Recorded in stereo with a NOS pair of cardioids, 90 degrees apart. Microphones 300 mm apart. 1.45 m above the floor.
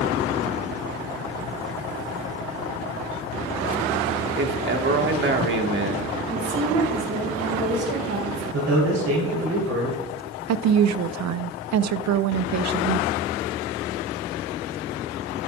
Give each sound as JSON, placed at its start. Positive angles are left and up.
{"t": 4.4, "sound": "a man speaking", "azimuth_deg": -40, "distance_m": 1.8}
{"t": 6.3, "sound": "a woman speaking", "azimuth_deg": -55, "distance_m": 5.5}
{"t": 8.5, "sound": "a man speaking", "azimuth_deg": -55, "distance_m": 4.0}
{"t": 10.5, "sound": "a woman speaking", "azimuth_deg": -70, "distance_m": 0.7}